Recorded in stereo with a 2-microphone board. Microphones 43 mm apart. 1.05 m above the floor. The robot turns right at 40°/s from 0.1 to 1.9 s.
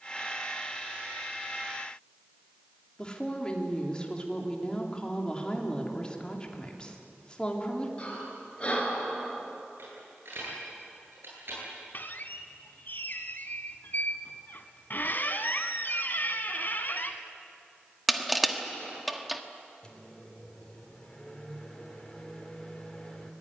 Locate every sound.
3.0 s a woman speaking: 20° left (ahead or behind), 3 m
8.0 s breathing: 25° left (ahead or behind), 5 m
9.8 s a dropped coin: 65° right (ahead or behind), 10 m
11.9 s a squeak: 50° left (ahead or behind), 1.4 m
18.1 s crushing: centre (ahead or behind), 1.2 m
19.8 s a microwave: 20° left (ahead or behind), 3 m